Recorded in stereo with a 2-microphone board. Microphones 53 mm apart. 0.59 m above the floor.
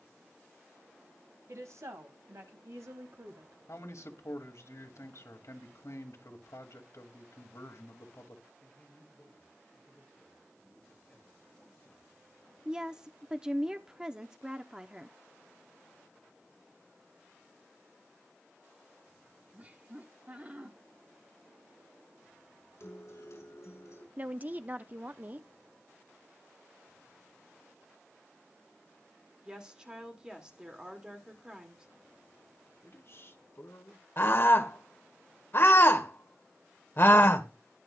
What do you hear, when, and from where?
1.5 s a woman speaking: 75° right (ahead or behind), 3.5 m; by 3.6 s 60° right (ahead or behind), 3 m
3.7 s a man speaking: 70° left (ahead or behind), 2.5 m
8.6 s a man speaking: 20° left (ahead or behind), 9.5 m
12.7 s a woman speaking: 15° right (ahead or behind), 0.9 m
19.5 s laughter: 30° right (ahead or behind), 1.4 m
22.8 s a guitar: 60° left (ahead or behind), 7.5 m
24.2 s a woman speaking: 30° right (ahead or behind), 0.8 m
29.4 s a woman speaking: 15° right (ahead or behind), 2 m
32.8 s a man speaking: 50° left (ahead or behind), 1.4 m
34.2 s a scream: 45° left (ahead or behind), 1.7 m